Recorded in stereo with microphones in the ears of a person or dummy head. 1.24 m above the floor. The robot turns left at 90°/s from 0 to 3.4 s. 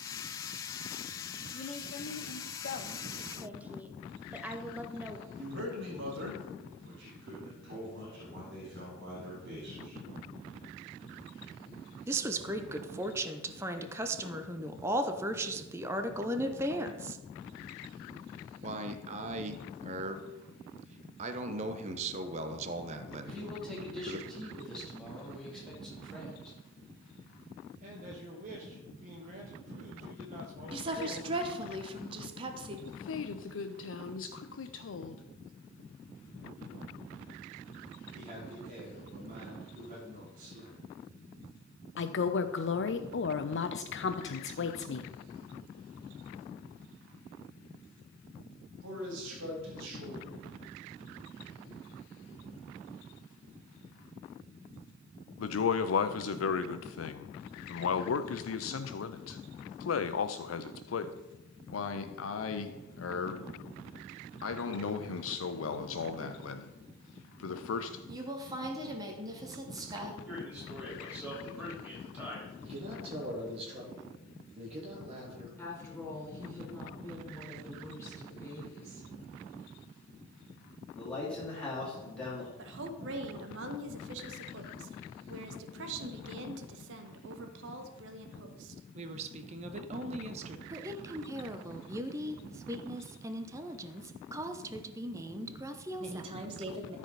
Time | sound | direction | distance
1.5 | a woman speaking | 160° left | 1.1 m
5.4 | a man speaking | 75° right (ahead or behind) | 2.5 m
6.8 | a man speaking | 65° right (ahead or behind) | 3.5 m
12.1 | a woman speaking | 15° right (ahead or behind) | 0.6 m
18.6 | a man speaking | 40° right (ahead or behind) | 0.7 m
23.2 | a man speaking | 5° left (ahead or behind) | 3 m
27.8 | a man speaking | 45° right (ahead or behind) | 1.4 m
30.7 | a woman speaking | 30° right (ahead or behind) | 0.9 m
32.9 | a woman speaking | 70° left (ahead or behind) | 0.9 m
38.1 | a man speaking | 45° right (ahead or behind) | 4 m
42.0 | a woman speaking | 60° left (ahead or behind) | 0.7 m
48.8 | a man speaking | 80° right | 3 m
55.4 | a man speaking | 75° left (ahead or behind) | 0.7 m
61.7 | a man speaking | 75° left (ahead or behind) | 1.0 m
68.1 | a woman speaking | 25° right (ahead or behind) | 2.0 m
70.2 | a man speaking | 5° right (ahead or behind) | 3.5 m
72.6 | a man speaking | 35° right (ahead or behind) | 2 m
75.6 | a woman speaking | 15° left (ahead or behind) | 4 m
81.0 | a man speaking | 10° left (ahead or behind) | 3 m
82.6 | a woman speaking | 70° right (ahead or behind) | 1.1 m
89.0 | a woman speaking | 40° right (ahead or behind) | 0.7 m
90.7 | a woman speaking | 20° right (ahead or behind) | 0.6 m
96.0 | a woman speaking | 30° right (ahead or behind) | 0.9 m